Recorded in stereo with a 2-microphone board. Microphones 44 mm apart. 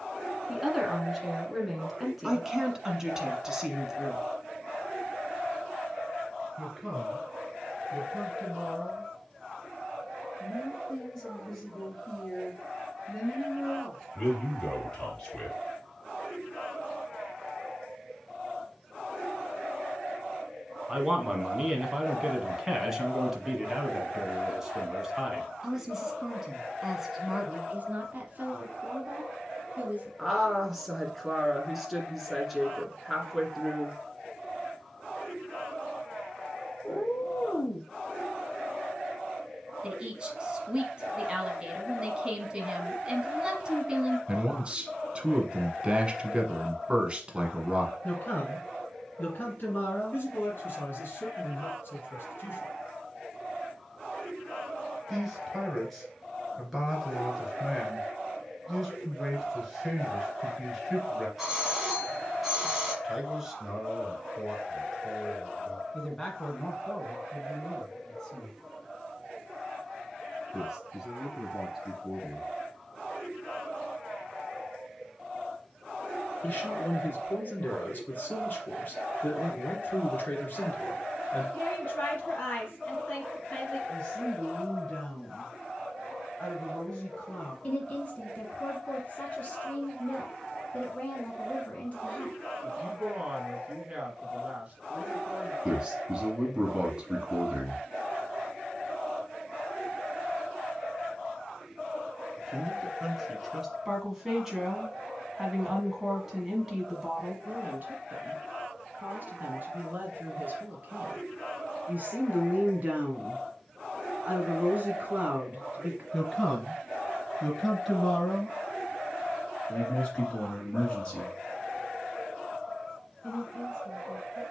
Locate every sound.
0.5 s a woman speaking: 5° right (ahead or behind), 1.5 m
2.2 s a woman speaking: 10° right (ahead or behind), 1.3 m
6.6 s a man speaking: 5° right (ahead or behind), 2.5 m
10.4 s a woman speaking: 15° left (ahead or behind), 3 m
14.2 s a man speaking: 15° left (ahead or behind), 3.5 m
20.9 s a man speaking: 10° right (ahead or behind), 1.3 m
25.6 s a woman speaking: 5° right (ahead or behind), 1.5 m
27.7 s a woman speaking: 35° right (ahead or behind), 1.3 m
30.2 s a woman speaking: 5° right (ahead or behind), 1.6 m
36.8 s a cat meowing: 50° left (ahead or behind), 1.5 m
39.8 s a woman speaking: 20° right (ahead or behind), 1.2 m
44.3 s a man speaking: 25° right (ahead or behind), 1.2 m
48.0 s a man speaking: 45° left (ahead or behind), 2.5 m
50.1 s a man speaking: 50° left (ahead or behind), 3 m
55.1 s a man speaking: centre (ahead or behind), 2 m
61.4 s a doorbell: 5° right (ahead or behind), 1.7 m
63.0 s a man speaking: 5° right (ahead or behind), 2.0 m
65.9 s a man speaking: 10° left (ahead or behind), 1.7 m
70.5 s a man speaking: centre (ahead or behind), 2.5 m
76.4 s a man speaking: 40° left (ahead or behind), 2.5 m
81.5 s a woman speaking: 40° left (ahead or behind), 2.5 m
83.9 s a woman speaking: 20° left (ahead or behind), 1.6 m
87.6 s a woman speaking: 30° left (ahead or behind), 1.9 m
92.6 s a woman speaking: 30° right (ahead or behind), 1.8 m
95.7 s a man speaking: 15° right (ahead or behind), 1.4 m
102.4 s a man speaking: 5° right (ahead or behind), 1.7 m
103.8 s a woman speaking: 10° right (ahead or behind), 1.6 m
107.5 s a woman speaking: 45° right (ahead or behind), 1.6 m
111.9 s a woman speaking: 40° right (ahead or behind), 1.9 m
116.1 s a man speaking: centre (ahead or behind), 2.5 m
119.7 s a man speaking: 25° left (ahead or behind), 2.5 m
123.2 s a woman speaking: 20° left (ahead or behind), 2 m